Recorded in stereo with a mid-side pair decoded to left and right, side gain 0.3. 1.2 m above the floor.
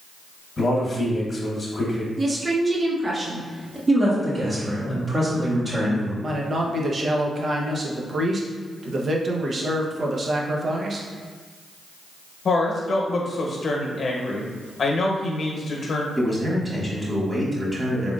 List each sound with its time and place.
0.6 s a man speaking: 50° left, 1.1 m
2.2 s a woman speaking: 35° right, 1.1 m
3.9 s a man speaking: 45° right, 1.3 m
6.2 s a man speaking: 50° right, 0.9 m
12.4 s a woman speaking: 60° left, 1.1 m
16.2 s a man speaking: 30° right, 1.8 m